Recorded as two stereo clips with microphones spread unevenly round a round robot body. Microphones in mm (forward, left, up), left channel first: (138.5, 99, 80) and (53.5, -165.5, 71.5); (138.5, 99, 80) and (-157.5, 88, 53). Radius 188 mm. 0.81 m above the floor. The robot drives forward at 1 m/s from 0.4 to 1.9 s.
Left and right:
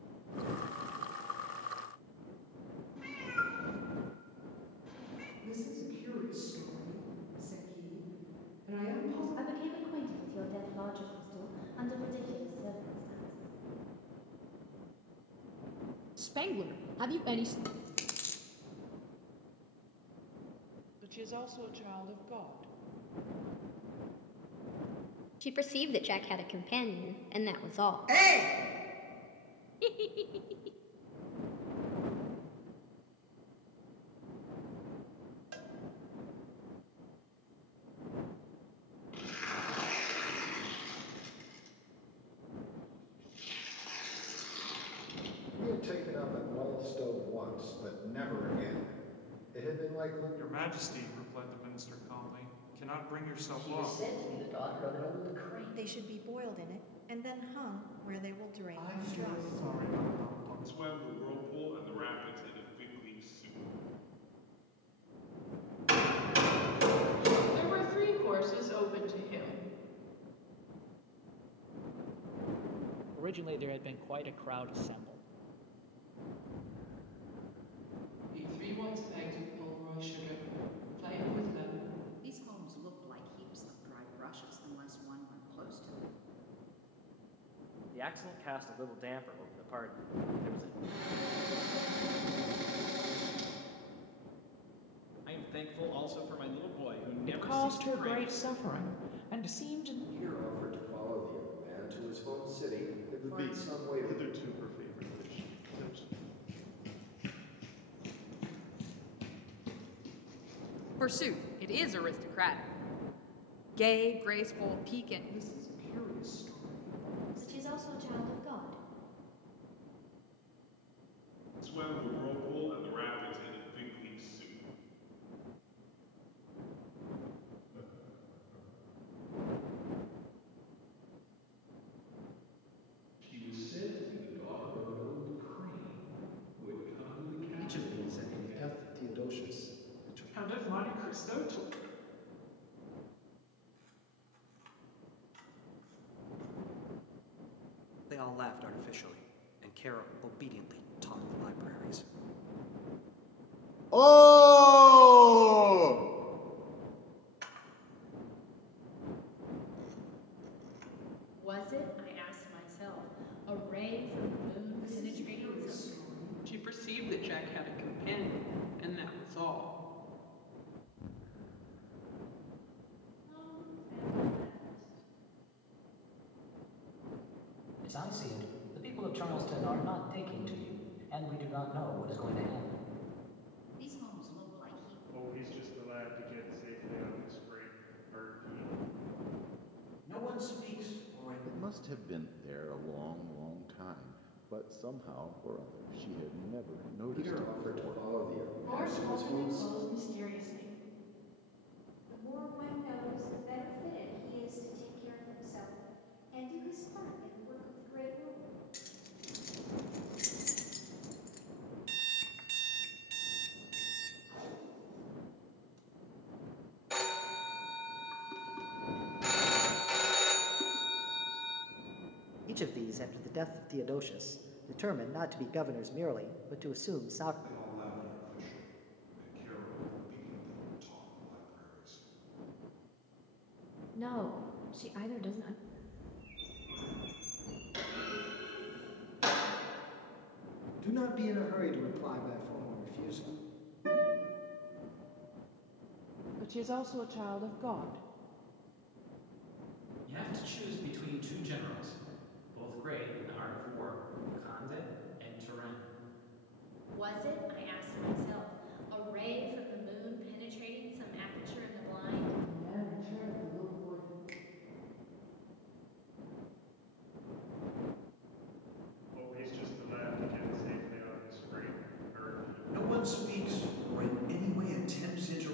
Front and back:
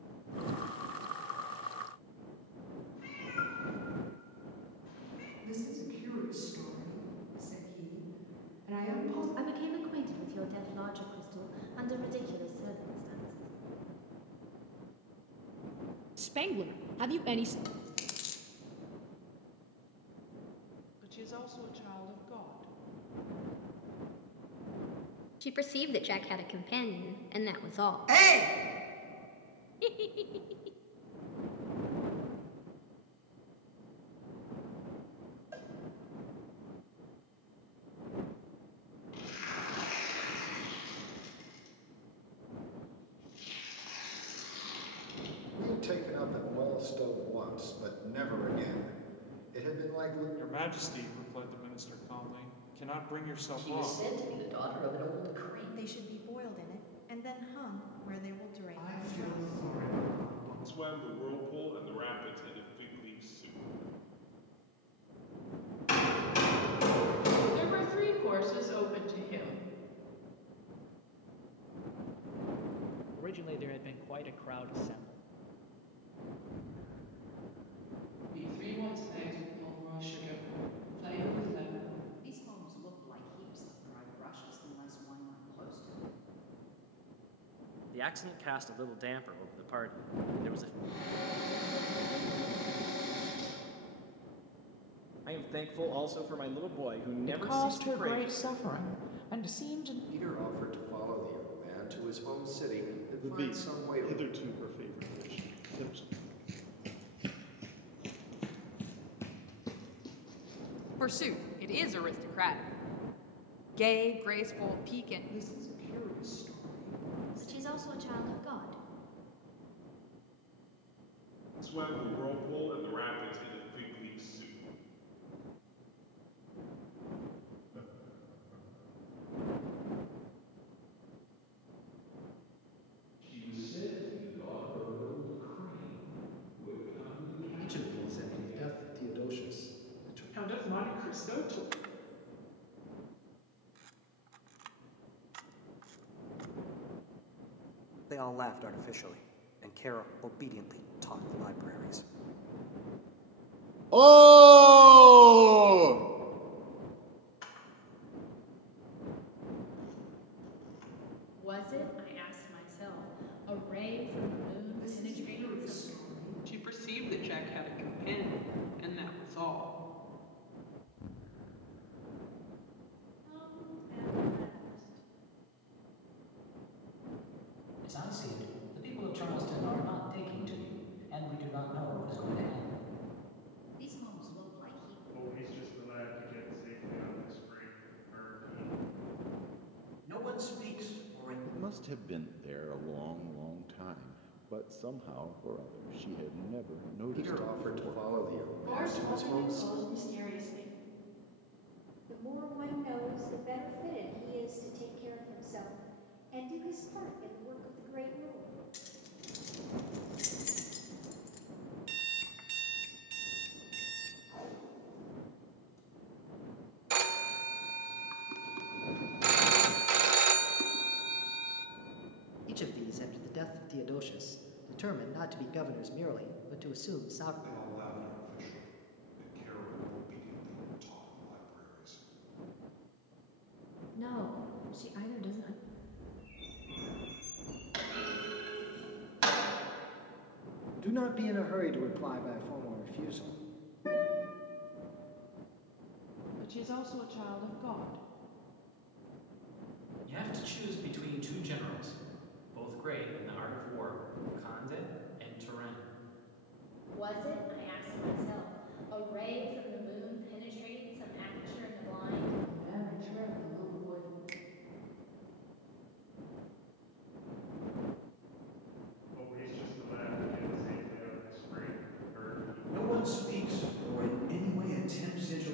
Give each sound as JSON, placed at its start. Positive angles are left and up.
{"t": 3.0, "sound": "a cat meowing", "azimuth_deg": -20, "distance_m": 5.0}
{"t": 5.4, "sound": "a woman speaking", "azimuth_deg": -165, "distance_m": 6.5}
{"t": 9.4, "sound": "a woman speaking", "azimuth_deg": 150, "distance_m": 1.6}
{"t": 16.2, "sound": "a woman speaking", "azimuth_deg": -160, "distance_m": 0.5}
{"t": 17.6, "sound": "chewing", "azimuth_deg": -10, "distance_m": 0.9}
{"t": 21.0, "sound": "a woman speaking", "azimuth_deg": -50, "distance_m": 1.2}
{"t": 25.4, "sound": "a woman speaking", "azimuth_deg": 30, "distance_m": 0.8}
{"t": 28.1, "sound": "a shout", "azimuth_deg": -160, "distance_m": 1.0}
{"t": 29.8, "sound": "a giggle", "azimuth_deg": 30, "distance_m": 0.5}
{"t": 35.5, "sound": "a cowbell", "azimuth_deg": -90, "distance_m": 0.6}
{"t": 39.1, "sound": "tearing paper", "azimuth_deg": -10, "distance_m": 3.5}
{"t": 45.6, "sound": "a man speaking", "azimuth_deg": 160, "distance_m": 2.5}
{"t": 50.4, "sound": "a man speaking", "azimuth_deg": 75, "distance_m": 1.9}
{"t": 53.6, "sound": "a man speaking", "azimuth_deg": 160, "distance_m": 4.0}
{"t": 55.8, "sound": "a woman speaking", "azimuth_deg": -55, "distance_m": 1.2}
{"t": 58.8, "sound": "a man speaking", "azimuth_deg": -35, "distance_m": 5.0}
{"t": 60.6, "sound": "a man speaking", "azimuth_deg": 75, "distance_m": 4.0}
{"t": 65.9, "sound": "hammering", "azimuth_deg": -65, "distance_m": 4.5}
{"t": 67.5, "sound": "a woman speaking", "azimuth_deg": 45, "distance_m": 4.5}
{"t": 73.2, "sound": "a man speaking", "azimuth_deg": -55, "distance_m": 0.5}
{"t": 76.4, "sound": "an explosion", "azimuth_deg": 65, "distance_m": 1.3}
{"t": 78.3, "sound": "a woman speaking", "azimuth_deg": -115, "distance_m": 4.0}
{"t": 82.2, "sound": "a woman speaking", "azimuth_deg": -65, "distance_m": 1.6}
{"t": 87.9, "sound": "a man speaking", "azimuth_deg": 170, "distance_m": 0.7}
{"t": 90.8, "sound": "a cupboard door", "azimuth_deg": -75, "distance_m": 6.5}
{"t": 95.3, "sound": "a man speaking", "azimuth_deg": 105, "distance_m": 0.8}
{"t": 97.3, "sound": "a woman speaking", "azimuth_deg": 65, "distance_m": 1.0}
{"t": 100.1, "sound": "a man speaking", "azimuth_deg": -175, "distance_m": 1.8}
{"t": 103.2, "sound": "a man speaking", "azimuth_deg": 120, "distance_m": 1.1}
{"t": 105.0, "sound": "running footsteps", "azimuth_deg": -170, "distance_m": 1.2}
{"t": 111.0, "sound": "a woman speaking", "azimuth_deg": 30, "distance_m": 0.7}
{"t": 115.3, "sound": "a woman speaking", "azimuth_deg": 60, "distance_m": 3.0}
{"t": 117.4, "sound": "a woman speaking", "azimuth_deg": -160, "distance_m": 1.4}
{"t": 121.6, "sound": "a man speaking", "azimuth_deg": 80, "distance_m": 5.0}
{"t": 127.7, "sound": "laughter", "azimuth_deg": 105, "distance_m": 5.5}
{"t": 133.2, "sound": "a man speaking", "azimuth_deg": -75, "distance_m": 6.0}
{"t": 137.6, "sound": "a man speaking", "azimuth_deg": 40, "distance_m": 5.5}
{"t": 140.3, "sound": "a woman speaking", "azimuth_deg": 55, "distance_m": 2.0}
{"t": 141.7, "sound": "a camera shutter", "azimuth_deg": 180, "distance_m": 0.5}
{"t": 148.1, "sound": "a man speaking", "azimuth_deg": 85, "distance_m": 0.9}
{"t": 153.9, "sound": "a shout", "azimuth_deg": 140, "distance_m": 0.5}
{"t": 157.4, "sound": "a camera shutter", "azimuth_deg": -55, "distance_m": 1.4}
{"t": 161.4, "sound": "a woman speaking", "azimuth_deg": 45, "distance_m": 2.5}
{"t": 164.8, "sound": "a woman speaking", "azimuth_deg": -175, "distance_m": 6.5}
{"t": 166.5, "sound": "a woman speaking", "azimuth_deg": 35, "distance_m": 2.0}
{"t": 170.9, "sound": "an explosion", "azimuth_deg": 40, "distance_m": 0.7}
{"t": 173.2, "sound": "a woman speaking", "azimuth_deg": 135, "distance_m": 6.5}
{"t": 177.8, "sound": "a man speaking", "azimuth_deg": -10, "distance_m": 5.0}
{"t": 183.8, "sound": "a woman speaking", "azimuth_deg": 55, "distance_m": 5.0}
{"t": 185.1, "sound": "a man speaking", "azimuth_deg": -45, "distance_m": 3.0}
{"t": 190.1, "sound": "a man speaking", "azimuth_deg": 145, "distance_m": 5.0}
{"t": 191.4, "sound": "a man speaking", "azimuth_deg": -155, "distance_m": 0.5}
{"t": 197.2, "sound": "a man speaking", "azimuth_deg": -160, "distance_m": 1.0}
{"t": 198.7, "sound": "a woman speaking", "azimuth_deg": 145, "distance_m": 6.0}
{"t": 202.1, "sound": "a woman speaking", "azimuth_deg": 120, "distance_m": 1.9}
{"t": 208.7, "sound": "keys jangling", "azimuth_deg": 10, "distance_m": 1.3}
{"t": 211.9, "sound": "an alarm clock", "azimuth_deg": -135, "distance_m": 0.5}
{"t": 214.3, "sound": "tape being pulled", "azimuth_deg": -80, "distance_m": 2.0}
{"t": 216.9, "sound": "a phone ringing", "azimuth_deg": 165, "distance_m": 0.9}
{"t": 222.5, "sound": "a man speaking", "azimuth_deg": -30, "distance_m": 1.1}
{"t": 227.4, "sound": "a man speaking", "azimuth_deg": -160, "distance_m": 5.5}
{"t": 233.9, "sound": "a woman speaking", "azimuth_deg": -15, "distance_m": 1.0}
{"t": 235.6, "sound": "a bird", "azimuth_deg": -65, "distance_m": 5.5}
{"t": 237.7, "sound": "a clunk", "azimuth_deg": 180, "distance_m": 4.0}
{"t": 240.8, "sound": "a man speaking", "azimuth_deg": 90, "distance_m": 2.5}
{"t": 243.8, "sound": "a guitar", "azimuth_deg": -80, "distance_m": 5.5}
{"t": 246.4, "sound": "a woman speaking", "azimuth_deg": -30, "distance_m": 0.8}
{"t": 250.1, "sound": "a man speaking", "azimuth_deg": -155, "distance_m": 3.5}
{"t": 256.9, "sound": "a woman speaking", "azimuth_deg": -75, "distance_m": 3.5}
{"t": 262.4, "sound": "a woman speaking", "azimuth_deg": 165, "distance_m": 7.0}
{"t": 264.3, "sound": "a finger snap", "azimuth_deg": -165, "distance_m": 0.9}
{"t": 269.1, "sound": "a man speaking", "azimuth_deg": -80, "distance_m": 6.0}
{"t": 272.7, "sound": "a man speaking", "azimuth_deg": -105, "distance_m": 5.0}